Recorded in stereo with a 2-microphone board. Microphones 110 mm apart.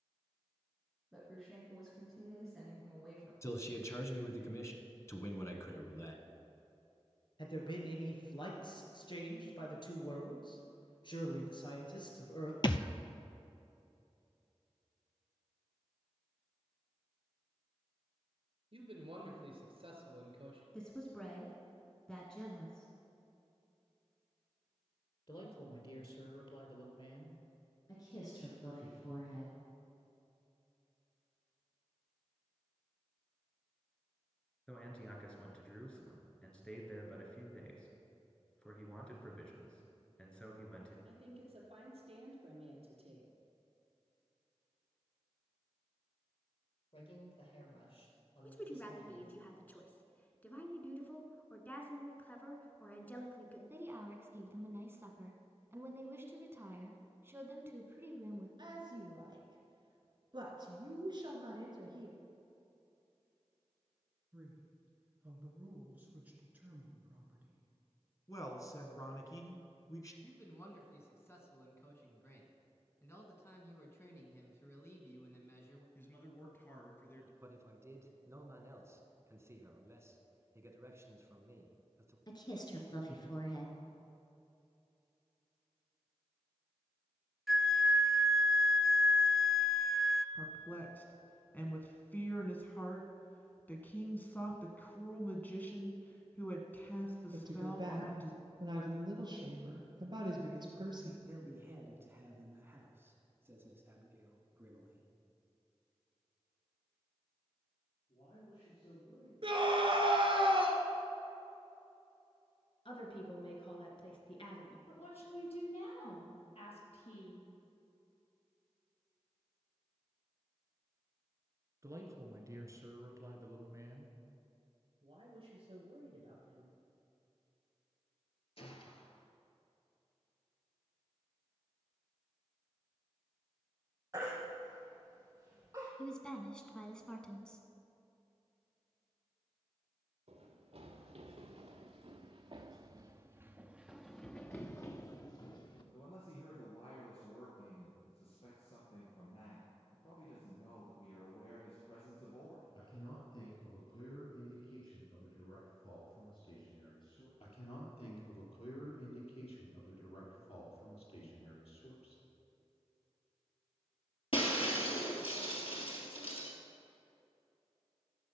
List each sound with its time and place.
1.1 s a woman speaking: centre (ahead or behind), 2.5 m
3.4 s a man speaking: 30° left (ahead or behind), 1.2 m
7.4 s a man speaking: 50° left (ahead or behind), 2 m
12.6 s a thud: 45° left (ahead or behind), 0.5 m
18.7 s a man speaking: 60° right (ahead or behind), 2.5 m
20.7 s a woman speaking: 10° left (ahead or behind), 1.3 m
25.3 s a man speaking: 50° left (ahead or behind), 2.5 m
27.9 s a woman speaking: 40° left (ahead or behind), 2 m
34.7 s a man speaking: 10° left (ahead or behind), 2 m
41.0 s a woman speaking: 70° right (ahead or behind), 3.5 m
46.9 s a man speaking: 60° left (ahead or behind), 4 m
48.4 s a woman speaking: 15° left (ahead or behind), 1.4 m
53.7 s a woman speaking: 20° right (ahead or behind), 1.3 m
58.6 s a woman speaking: 45° right (ahead or behind), 2.5 m
64.3 s a man speaking: 15° right (ahead or behind), 2.5 m
68.3 s a man speaking: 35° left (ahead or behind), 1.4 m
70.2 s a man speaking: 25° left (ahead or behind), 1.7 m
76.0 s a man speaking: 20° left (ahead or behind), 1.8 m
77.4 s a man speaking: 25° right (ahead or behind), 1.3 m
82.3 s a woman speaking: 40° left (ahead or behind), 1.8 m
87.5 s a flute: centre (ahead or behind), 0.7 m
90.3 s a woman speaking: 15° left (ahead or behind), 1.2 m
97.3 s a woman speaking: 40° right (ahead or behind), 3.5 m
101.2 s a man speaking: 20° right (ahead or behind), 1.5 m
108.1 s a woman speaking: 70° left (ahead or behind), 4.5 m
109.4 s a scream: 55° right (ahead or behind), 1.9 m
112.8 s a woman speaking: 55° left (ahead or behind), 2.5 m
114.9 s a woman speaking: 65° left (ahead or behind), 3.5 m
121.8 s a man speaking: 30° right (ahead or behind), 1.7 m
125.0 s a woman speaking: 60° right (ahead or behind), 2 m
128.6 s a gunshot: 60° left (ahead or behind), 1.0 m
134.1 s a baby crying: 25° right (ahead or behind), 4 m
136.0 s a woman speaking: 10° left (ahead or behind), 1.2 m
140.3 s running footsteps: 80° right, 2.0 m; by 145.8 s 40° left (ahead or behind), 1.4 m
145.9 s a man speaking: 65° left (ahead or behind), 2.5 m
152.8 s a man speaking: 50° left (ahead or behind), 3.5 m
157.4 s a man speaking: 65° left (ahead or behind), 4 m
164.3 s breaking glass: 55° left (ahead or behind), 2.0 m